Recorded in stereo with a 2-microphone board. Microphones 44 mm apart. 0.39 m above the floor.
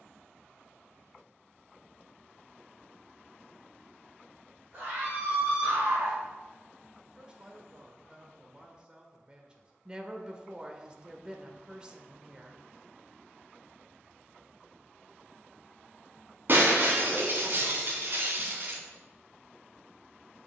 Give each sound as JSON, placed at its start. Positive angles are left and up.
{"t": 4.7, "sound": "a scream", "side_deg": -20, "distance_m": 2.5}
{"t": 7.0, "sound": "a man speaking", "side_deg": -20, "distance_m": 1.2}
{"t": 9.8, "sound": "a woman speaking", "side_deg": -20, "distance_m": 0.8}
{"t": 16.5, "sound": "breaking glass", "side_deg": -50, "distance_m": 2.5}